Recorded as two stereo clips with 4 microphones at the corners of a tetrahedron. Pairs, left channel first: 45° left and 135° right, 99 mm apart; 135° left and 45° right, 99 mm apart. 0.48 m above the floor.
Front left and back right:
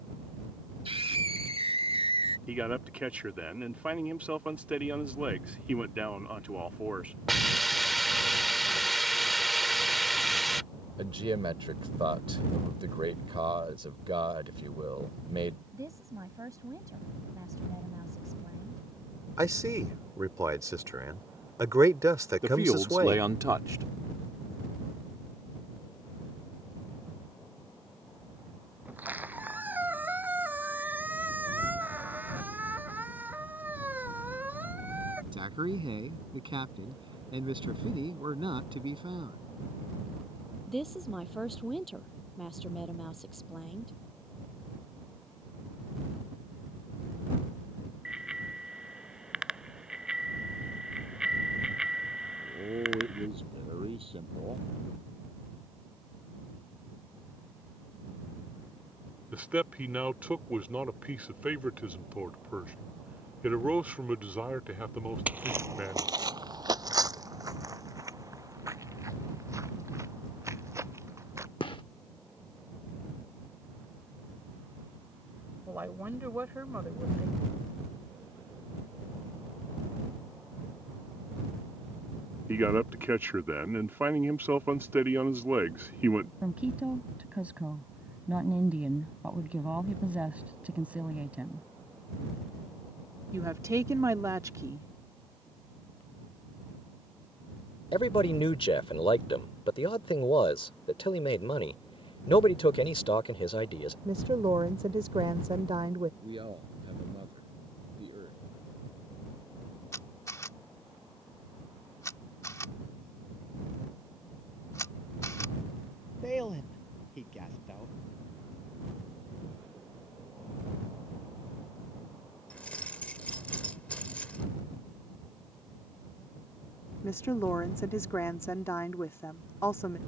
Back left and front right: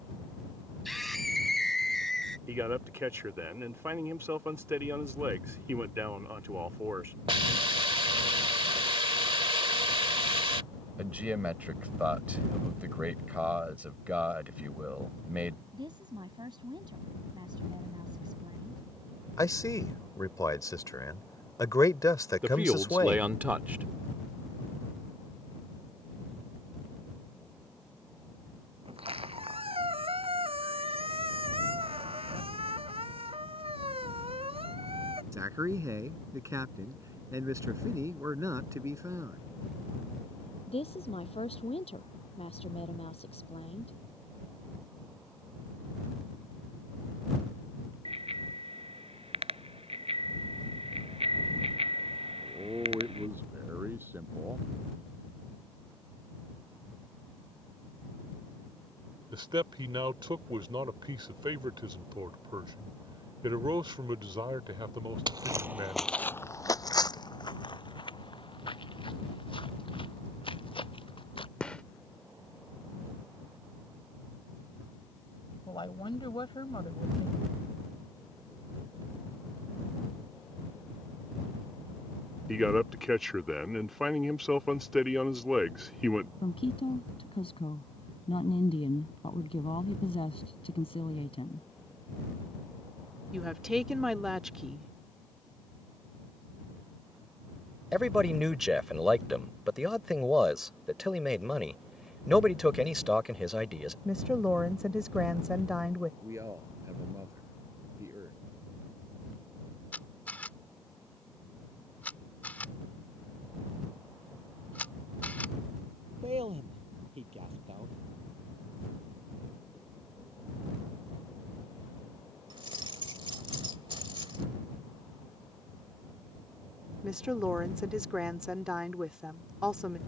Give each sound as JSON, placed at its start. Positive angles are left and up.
{"t": 0.8, "sound": "a scream", "azimuth_deg": -135}
{"t": 2.5, "sound": "a man speaking", "azimuth_deg": -75}
{"t": 7.3, "sound": "a hiss", "azimuth_deg": -45}
{"t": 11.0, "sound": "a man speaking", "azimuth_deg": -120}
{"t": 15.7, "sound": "a woman speaking", "azimuth_deg": -80}
{"t": 19.4, "sound": "a man speaking", "azimuth_deg": 175}
{"t": 22.4, "sound": "a man speaking", "azimuth_deg": -110}
{"t": 28.9, "sound": "a squeak", "azimuth_deg": -65}
{"t": 35.3, "sound": "a man speaking", "azimuth_deg": -105}
{"t": 40.7, "sound": "a woman speaking", "azimuth_deg": 135}
{"t": 48.0, "sound": "a bicycle bell", "azimuth_deg": -55}
{"t": 52.4, "sound": "a man speaking", "azimuth_deg": -115}
{"t": 59.3, "sound": "a man speaking", "azimuth_deg": -65}
{"t": 65.3, "sound": "footsteps", "azimuth_deg": -65}
{"t": 71.6, "sound": "a gunshot", "azimuth_deg": 60}
{"t": 75.7, "sound": "a woman speaking", "azimuth_deg": 155}
{"t": 82.5, "sound": "a man speaking", "azimuth_deg": -130}
{"t": 86.4, "sound": "a woman speaking", "azimuth_deg": 150}
{"t": 93.3, "sound": "a woman speaking", "azimuth_deg": -130}
{"t": 97.9, "sound": "a man speaking", "azimuth_deg": 40}
{"t": 104.0, "sound": "a woman speaking", "azimuth_deg": -130}
{"t": 106.2, "sound": "a man speaking", "azimuth_deg": -105}
{"t": 109.9, "sound": "a camera shutter", "azimuth_deg": 75}
{"t": 116.2, "sound": "a man speaking", "azimuth_deg": -40}
{"t": 122.5, "sound": "keys jangling", "azimuth_deg": -30}
{"t": 127.0, "sound": "a woman speaking", "azimuth_deg": 30}